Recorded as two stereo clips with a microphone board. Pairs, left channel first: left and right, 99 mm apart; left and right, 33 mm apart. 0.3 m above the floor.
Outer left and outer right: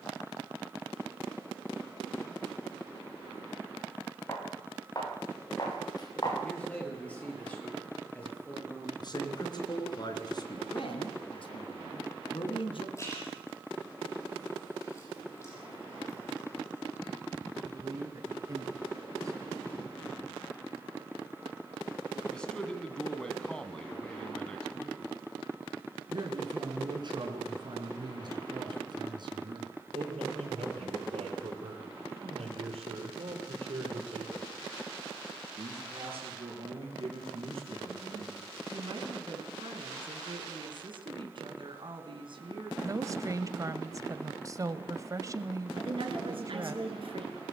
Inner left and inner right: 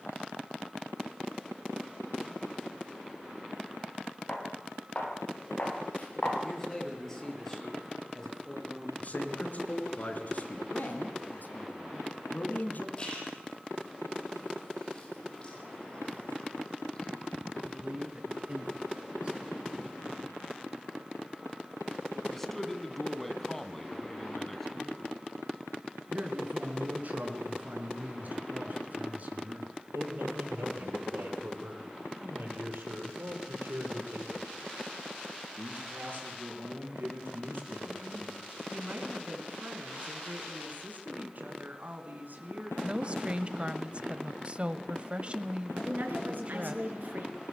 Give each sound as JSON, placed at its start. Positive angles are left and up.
{"t": 4.3, "sound": "footsteps", "side_deg": 35, "distance_m": 9.5}
{"t": 6.4, "sound": "a man speaking", "side_deg": 15, "distance_m": 6.5}
{"t": 9.0, "sound": "a man speaking", "side_deg": 45, "distance_m": 4.0}
{"t": 10.7, "sound": "a man speaking", "side_deg": 60, "distance_m": 3.5}
{"t": 13.0, "sound": "a splash", "side_deg": 30, "distance_m": 8.0}
{"t": 17.6, "sound": "a man speaking", "side_deg": -35, "distance_m": 4.0}
{"t": 22.3, "sound": "a man speaking", "side_deg": 10, "distance_m": 2.0}
{"t": 26.1, "sound": "a man speaking", "side_deg": -50, "distance_m": 4.0}
{"t": 29.9, "sound": "a man speaking", "side_deg": -80, "distance_m": 6.0}
{"t": 35.6, "sound": "a man speaking", "side_deg": -60, "distance_m": 7.0}
{"t": 38.7, "sound": "a woman speaking", "side_deg": -55, "distance_m": 3.5}
{"t": 42.8, "sound": "a woman speaking", "side_deg": -35, "distance_m": 1.2}
{"t": 45.8, "sound": "a woman speaking", "side_deg": -65, "distance_m": 5.0}